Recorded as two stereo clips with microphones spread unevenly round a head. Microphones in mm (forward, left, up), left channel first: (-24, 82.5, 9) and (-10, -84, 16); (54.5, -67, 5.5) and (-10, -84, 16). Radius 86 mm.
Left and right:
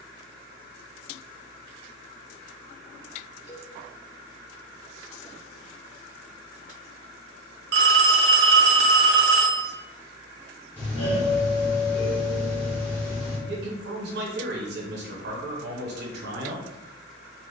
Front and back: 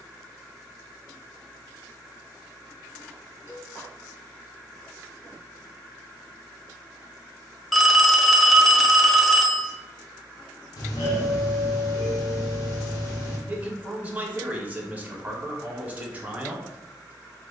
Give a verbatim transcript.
"It confirms my theory," said Mister Harper, almost in triumph.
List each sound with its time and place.
3.5 s a cowbell: 80° left, 1.6 m
7.7 s a phone ringing: 80° right, 0.7 m
10.8 s a doorbell: 15° left, 0.8 m
13.5 s a man speaking: 95° right, 0.9 m